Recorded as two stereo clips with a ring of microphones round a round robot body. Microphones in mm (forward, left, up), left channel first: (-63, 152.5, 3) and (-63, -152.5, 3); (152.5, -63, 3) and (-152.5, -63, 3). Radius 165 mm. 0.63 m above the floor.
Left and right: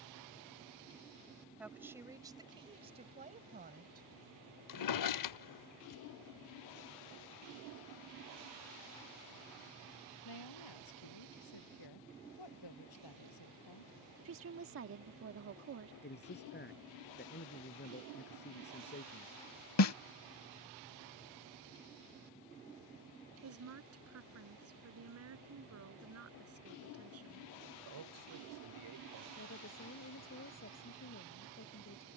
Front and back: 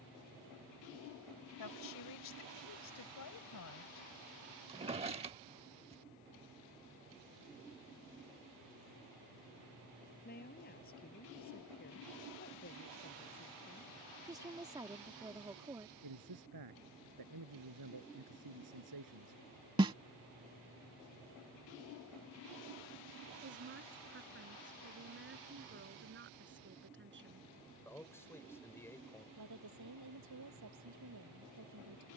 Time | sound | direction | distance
1.6 | a woman speaking | 5° right | ?
4.7 | a drawer | 105° left | ?
10.2 | a woman speaking | 65° left | ?
14.2 | a woman speaking | 105° right | ?
16.0 | a man speaking | 145° left | ?
19.8 | a snare drum | 110° left | ?
23.4 | a woman speaking | 130° right | ?
27.9 | a man speaking | 80° right | ?
29.4 | a woman speaking | 140° left | ?